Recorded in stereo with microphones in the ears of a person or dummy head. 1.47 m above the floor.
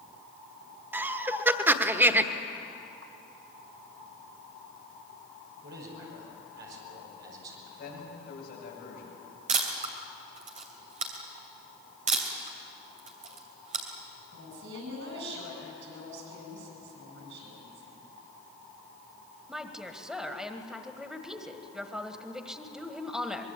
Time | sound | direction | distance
0.9 | laughter | 15° right (ahead or behind) | 1.4 m
5.6 | a man speaking | 60° right (ahead or behind) | 5.5 m
7.8 | a man speaking | 55° left (ahead or behind) | 8.5 m
9.5 | a camera shutter | 35° right (ahead or behind) | 2.5 m
14.3 | a woman speaking | 75° right (ahead or behind) | 9.5 m
19.5 | a woman speaking | 5° left (ahead or behind) | 1.5 m